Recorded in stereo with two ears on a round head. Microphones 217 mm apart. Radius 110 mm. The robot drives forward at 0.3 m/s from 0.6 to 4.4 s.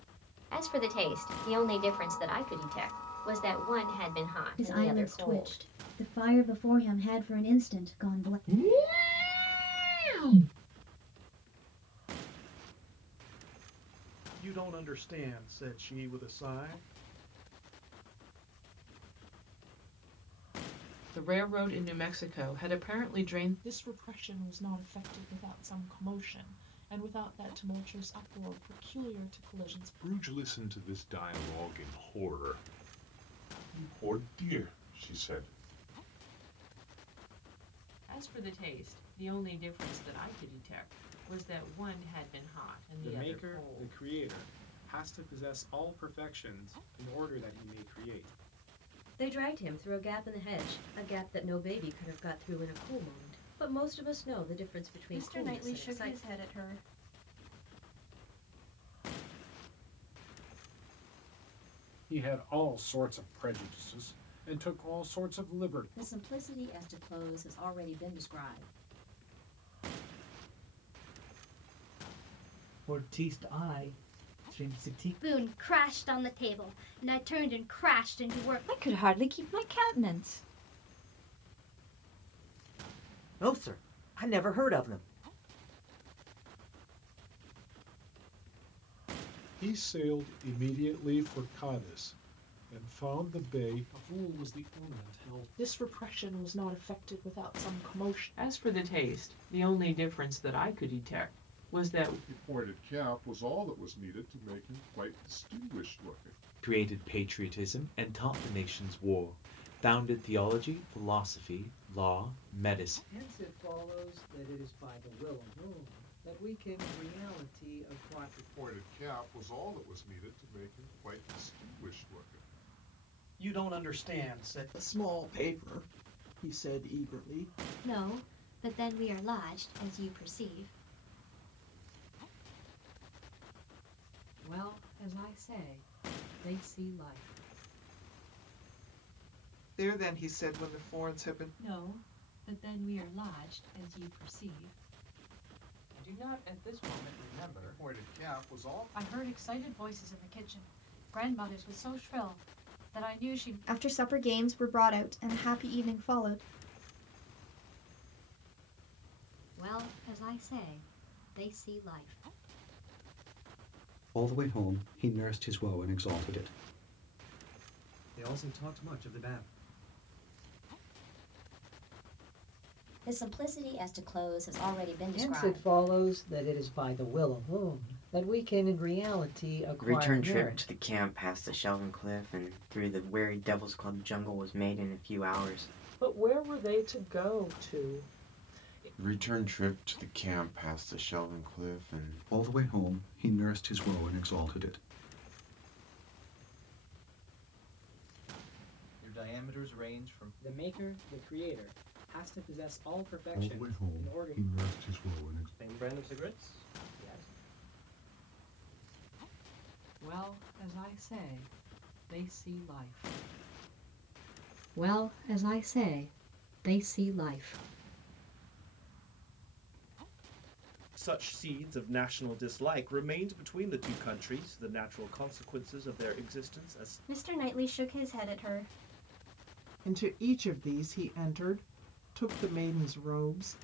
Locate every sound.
0.5 s a woman speaking: 5° left (ahead or behind), 0.8 m; by 5.6 s centre (ahead or behind), 1.9 m
4.6 s a woman speaking: 30° left (ahead or behind), 0.9 m
8.5 s a scream: 10° left (ahead or behind), 1.6 m
14.4 s a man speaking: 10° right (ahead or behind), 0.8 m
21.1 s a woman speaking: 5° left (ahead or behind), 1.2 m
23.6 s a woman speaking: 25° right (ahead or behind), 1.2 m
30.0 s a man speaking: 30° left (ahead or behind), 0.5 m
33.7 s a man speaking: 20° right (ahead or behind), 1.7 m
38.1 s a woman speaking: 60° left (ahead or behind), 1.4 m
43.0 s a man speaking: 55° left (ahead or behind), 0.9 m
49.2 s a woman speaking: 40° left (ahead or behind), 0.8 m
55.1 s a woman speaking: 5° left (ahead or behind), 2 m
62.1 s a man speaking: 10° left (ahead or behind), 1.2 m
66.0 s a woman speaking: 40° left (ahead or behind), 1.0 m
72.9 s a man speaking: 25° right (ahead or behind), 1.1 m
75.2 s a woman speaking: 50° left (ahead or behind), 0.8 m
78.7 s a woman speaking: 5° right (ahead or behind), 0.7 m
83.4 s a man speaking: 5° left (ahead or behind), 0.5 m
89.6 s a man speaking: centre (ahead or behind), 0.8 m
93.9 s a man speaking: 25° right (ahead or behind), 1.5 m
95.6 s a woman speaking: 5° left (ahead or behind), 0.9 m
98.4 s a woman speaking: 45° left (ahead or behind), 0.9 m
102.3 s a man speaking: 30° right (ahead or behind), 0.7 m
106.6 s a man speaking: 25° left (ahead or behind), 0.6 m
113.1 s a man speaking: 40° left (ahead or behind), 1.3 m
118.4 s a man speaking: 10° left (ahead or behind), 1.9 m
123.4 s a man speaking: 5° left (ahead or behind), 2 m
124.7 s a woman speaking: 10° left (ahead or behind), 0.8 m
127.8 s a woman speaking: 60° left (ahead or behind), 0.9 m
134.4 s a woman speaking: 35° left (ahead or behind), 0.9 m
139.8 s a woman speaking: 40° left (ahead or behind), 1.0 m
141.6 s a woman speaking: 25° left (ahead or behind), 1.7 m
146.0 s a man speaking: 10° left (ahead or behind), 1.8 m
147.6 s a man speaking: 10° left (ahead or behind), 1.8 m
148.9 s a woman speaking: 5° left (ahead or behind), 2 m
153.7 s a woman speaking: 30° left (ahead or behind), 0.7 m
159.6 s a woman speaking: 55° left (ahead or behind), 0.9 m
164.2 s a man speaking: 30° left (ahead or behind), 0.6 m
168.2 s a man speaking: 35° left (ahead or behind), 1.5 m
173.1 s a woman speaking: centre (ahead or behind), 2 m
175.2 s a man speaking: 20° left (ahead or behind), 0.7 m
179.8 s a man speaking: 5° left (ahead or behind), 0.8 m
186.0 s a woman speaking: 15° right (ahead or behind), 1.1 m
189.0 s a man speaking: 25° right (ahead or behind), 0.7 m
192.3 s a man speaking: 65° left (ahead or behind), 0.7 m
199.0 s a man speaking: 15° left (ahead or behind), 1.7 m
200.4 s a man speaking: 45° left (ahead or behind), 1.0 m
203.3 s a man speaking: 10° left (ahead or behind), 2 m
205.6 s a man speaking: 5° right (ahead or behind), 1.2 m
210.0 s a woman speaking: centre (ahead or behind), 1.0 m
214.8 s a woman speaking: 40° right (ahead or behind), 1.3 m
221.0 s a man speaking: 35° right (ahead or behind), 0.7 m
227.1 s a woman speaking: 10° right (ahead or behind), 1.5 m
229.8 s a woman speaking: 45° right (ahead or behind), 0.7 m